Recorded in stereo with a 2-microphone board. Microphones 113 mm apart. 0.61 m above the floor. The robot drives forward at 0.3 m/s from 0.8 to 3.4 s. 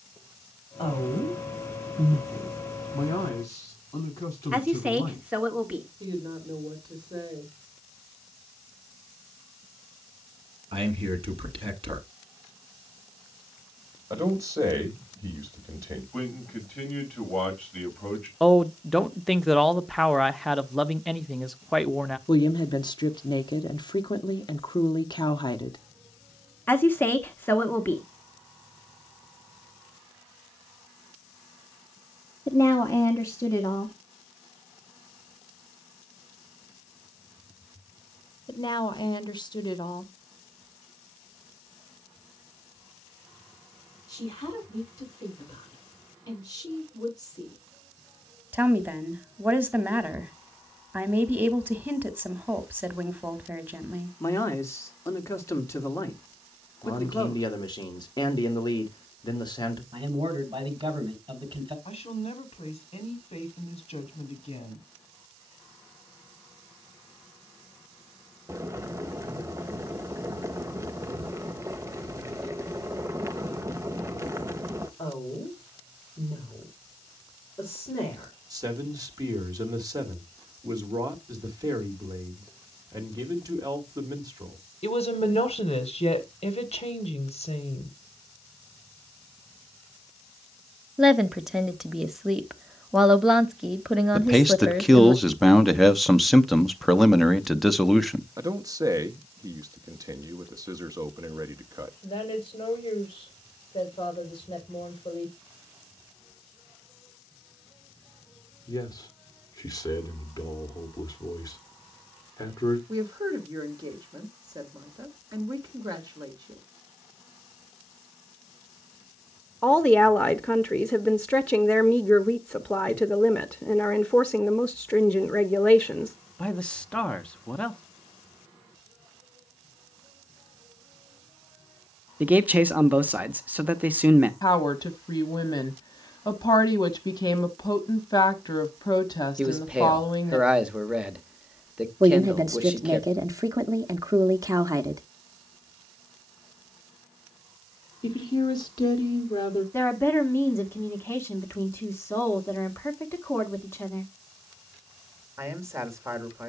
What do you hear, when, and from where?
0.8 s a woman speaking: 45° left (ahead or behind), 5.5 m; by 2.5 s 40° left (ahead or behind), 6 m
2.9 s a man speaking: 30° left (ahead or behind), 6.5 m
4.5 s a woman speaking: 10° right (ahead or behind), 1.5 m
6.0 s a woman speaking: 35° right (ahead or behind), 1.7 m
10.7 s a man speaking: 50° right (ahead or behind), 1.8 m
14.1 s a man speaking: 30° right (ahead or behind), 3.5 m
16.1 s a man speaking: 10° left (ahead or behind), 4 m
18.4 s a man speaking: centre (ahead or behind), 0.5 m
22.3 s a woman speaking: 40° left (ahead or behind), 0.8 m
26.7 s a woman speaking: 20° left (ahead or behind), 0.8 m
32.5 s a woman speaking: 25° left (ahead or behind), 0.9 m
38.5 s a woman speaking: 40° left (ahead or behind), 1.0 m
44.1 s a woman speaking: 35° left (ahead or behind), 5.5 m
48.5 s a woman speaking: 15° right (ahead or behind), 1.1 m
54.2 s a man speaking: 25° left (ahead or behind), 1.5 m
56.8 s a man speaking: 40° left (ahead or behind), 1.4 m
59.9 s a man speaking: 40° right (ahead or behind), 2.5 m
61.9 s a woman speaking: 60° left (ahead or behind), 2 m
68.5 s boiling: 25° right (ahead or behind), 0.8 m
75.0 s a woman speaking: 25° left (ahead or behind), 2.5 m
78.5 s a man speaking: 35° right (ahead or behind), 1.6 m
84.8 s a woman speaking: 65° left (ahead or behind), 1.6 m
91.0 s a woman speaking: 5° right (ahead or behind), 0.9 m
94.1 s a man speaking: centre (ahead or behind), 0.6 m
98.4 s a man speaking: 30° right (ahead or behind), 0.7 m
102.0 s a woman speaking: 45° left (ahead or behind), 3.5 m
108.7 s a man speaking: 30° left (ahead or behind), 1.6 m
112.9 s a woman speaking: 35° right (ahead or behind), 1.4 m
119.6 s a woman speaking: 10° left (ahead or behind), 0.6 m
126.4 s a man speaking: 10° left (ahead or behind), 0.6 m
132.2 s a man speaking: 15° right (ahead or behind), 0.6 m
134.4 s a woman speaking: 35° left (ahead or behind), 1.1 m
139.4 s a man speaking: 10° right (ahead or behind), 0.9 m
142.0 s a woman speaking: 30° right (ahead or behind), 0.7 m
148.0 s a woman speaking: 40° left (ahead or behind), 1.9 m
149.7 s a woman speaking: 20° left (ahead or behind), 1.3 m
155.4 s a man speaking: 25° right (ahead or behind), 1.2 m